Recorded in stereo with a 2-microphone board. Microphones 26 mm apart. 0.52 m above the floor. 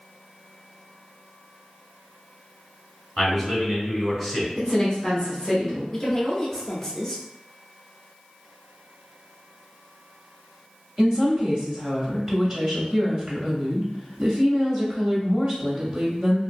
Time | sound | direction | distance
3.2 | a man speaking | 5° right (ahead or behind) | 1.2 m
4.5 | a woman speaking | 30° left (ahead or behind) | 1.1 m
5.9 | a woman speaking | 15° left (ahead or behind) | 0.7 m
11.0 | a woman speaking | 25° right (ahead or behind) | 0.8 m